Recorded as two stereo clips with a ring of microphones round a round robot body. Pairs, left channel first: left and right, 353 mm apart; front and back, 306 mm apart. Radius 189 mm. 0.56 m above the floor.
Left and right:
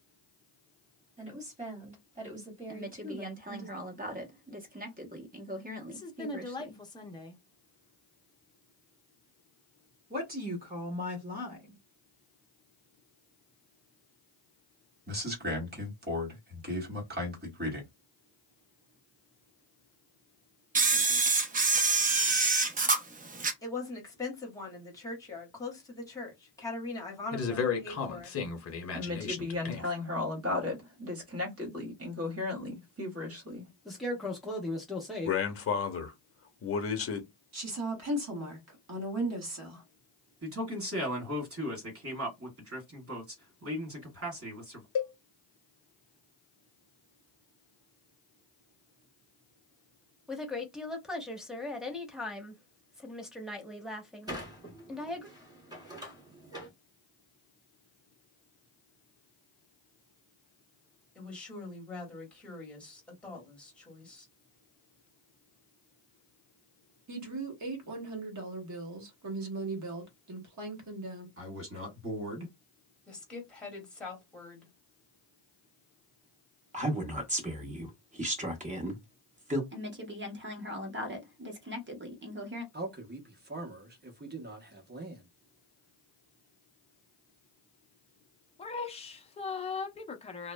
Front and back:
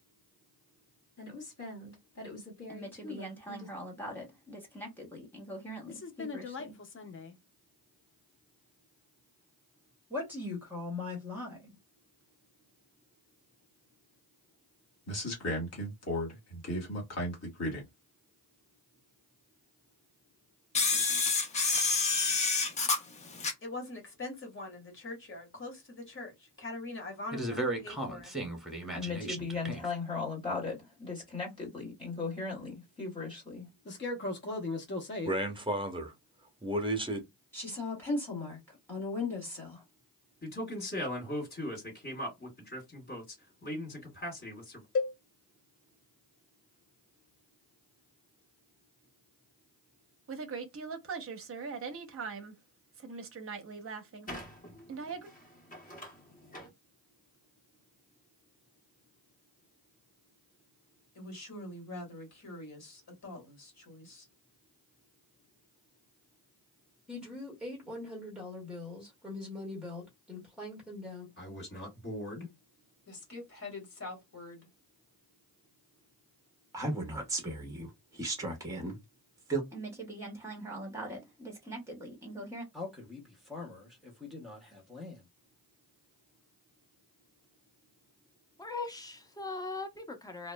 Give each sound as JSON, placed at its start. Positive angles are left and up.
{"t": 1.2, "sound": "a woman speaking", "azimuth_deg": -25, "distance_m": 1.5}
{"t": 2.7, "sound": "a woman speaking", "azimuth_deg": -75, "distance_m": 0.9}
{"t": 5.9, "sound": "a woman speaking", "azimuth_deg": 15, "distance_m": 0.8}
{"t": 10.1, "sound": "a woman speaking", "azimuth_deg": -105, "distance_m": 1.1}
{"t": 15.1, "sound": "a man speaking", "azimuth_deg": -30, "distance_m": 1.4}
{"t": 20.8, "sound": "a camera shutter", "azimuth_deg": -45, "distance_m": 0.5}
{"t": 23.6, "sound": "a woman speaking", "azimuth_deg": 15, "distance_m": 1.3}
{"t": 27.3, "sound": "a man speaking", "azimuth_deg": 90, "distance_m": 1.2}
{"t": 28.9, "sound": "a woman speaking", "azimuth_deg": -65, "distance_m": 1.4}
{"t": 33.9, "sound": "a man speaking", "azimuth_deg": 0, "distance_m": 0.7}
{"t": 35.2, "sound": "a man speaking", "azimuth_deg": 115, "distance_m": 0.8}
{"t": 37.5, "sound": "a woman speaking", "azimuth_deg": -80, "distance_m": 1.4}
{"t": 40.4, "sound": "a man speaking", "azimuth_deg": -50, "distance_m": 1.9}
{"t": 45.0, "sound": "a cowbell", "azimuth_deg": 50, "distance_m": 0.7}
{"t": 50.3, "sound": "a woman speaking", "azimuth_deg": 180, "distance_m": 0.7}
{"t": 54.3, "sound": "a sliding door", "azimuth_deg": -25, "distance_m": 1.4}
{"t": 61.1, "sound": "a woman speaking", "azimuth_deg": 5, "distance_m": 1.4}
{"t": 67.1, "sound": "a woman speaking", "azimuth_deg": -95, "distance_m": 1.1}
{"t": 71.4, "sound": "a man speaking", "azimuth_deg": -45, "distance_m": 1.8}
{"t": 73.1, "sound": "a woman speaking", "azimuth_deg": 5, "distance_m": 1.5}
{"t": 76.7, "sound": "a woman speaking", "azimuth_deg": -120, "distance_m": 0.7}
{"t": 79.7, "sound": "a woman speaking", "azimuth_deg": -105, "distance_m": 0.9}
{"t": 82.7, "sound": "a man speaking", "azimuth_deg": -90, "distance_m": 0.9}
{"t": 88.6, "sound": "a woman speaking", "azimuth_deg": 55, "distance_m": 0.6}